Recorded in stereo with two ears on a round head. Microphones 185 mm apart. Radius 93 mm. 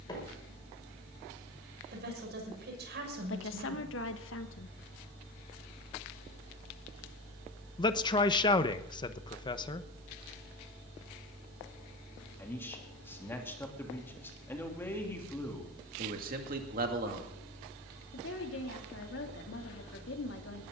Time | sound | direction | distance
0.1 | a microwave | 20° left (ahead or behind) | 6 m
1.9 | a woman speaking | 55° right (ahead or behind) | 6 m
3.3 | a woman speaking | 60° left (ahead or behind) | 1.7 m
7.8 | a man speaking | 20° left (ahead or behind) | 1.0 m
12.4 | a man speaking | 10° left (ahead or behind) | 3 m
16.0 | a man speaking | 40° right (ahead or behind) | 2.5 m
18.1 | a woman speaking | 60° left (ahead or behind) | 3 m